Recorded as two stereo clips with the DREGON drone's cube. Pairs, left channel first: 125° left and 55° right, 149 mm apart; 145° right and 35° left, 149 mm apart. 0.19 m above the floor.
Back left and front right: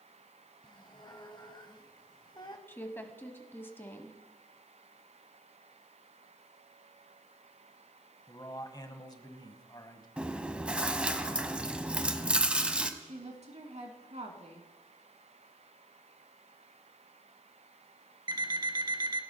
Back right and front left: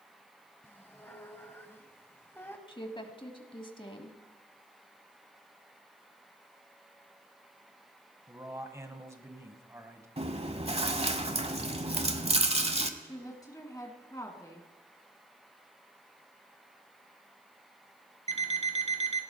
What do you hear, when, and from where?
0.6 s a squeak: 150° left, 1.1 m
2.7 s a woman speaking: 170° right, 1.2 m
8.3 s a man speaking: 90° left, 1.4 m
10.2 s chewing: 25° left, 0.8 m
13.0 s a woman speaking: 85° right, 2.5 m
18.3 s an alarm clock: straight ahead, 1.0 m